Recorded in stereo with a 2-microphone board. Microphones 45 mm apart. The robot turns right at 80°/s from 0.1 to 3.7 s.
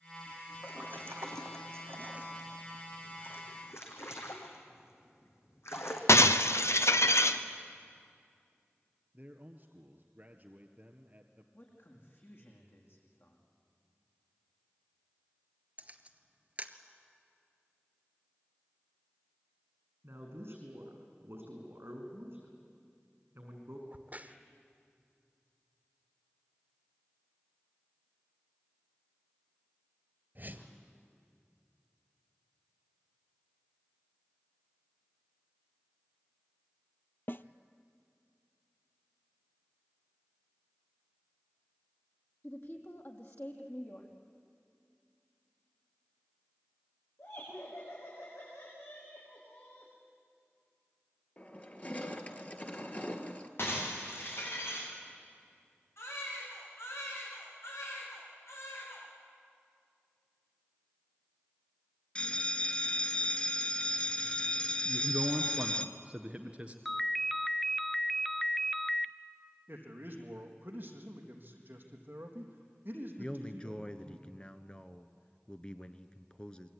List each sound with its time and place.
0.6 s a splash: 20° right (ahead or behind), 3.5 m; by 6.0 s 75° left (ahead or behind), 3.5 m
6.1 s breaking glass: 85° left, 2 m
9.1 s a man speaking: 35° right (ahead or behind), 1.6 m
11.5 s a man speaking: 55° left (ahead or behind), 6 m
15.8 s a camera shutter: 30° right (ahead or behind), 1.4 m
20.0 s a man speaking: 60° right (ahead or behind), 7.5 m
23.9 s a crack: 35° right (ahead or behind), 1.3 m
30.4 s a whoosh: 45° right (ahead or behind), 2 m
37.3 s a snare drum: 55° left (ahead or behind), 0.6 m
42.4 s a woman speaking: 45° left (ahead or behind), 4 m
47.2 s laughter: 80° left, 7.5 m
51.4 s crushing: 30° left (ahead or behind), 1.8 m
53.6 s breaking glass: 65° left (ahead or behind), 10 m
56.0 s a baby crying: 70° left (ahead or behind), 9.5 m
62.1 s a bell: 20° left (ahead or behind), 1.1 m
64.8 s a man speaking: 25° right (ahead or behind), 1.4 m
66.8 s a ringtone: 5° left (ahead or behind), 0.6 m
69.7 s a man speaking: 45° right (ahead or behind), 4 m
73.2 s a man speaking: 20° left (ahead or behind), 1.2 m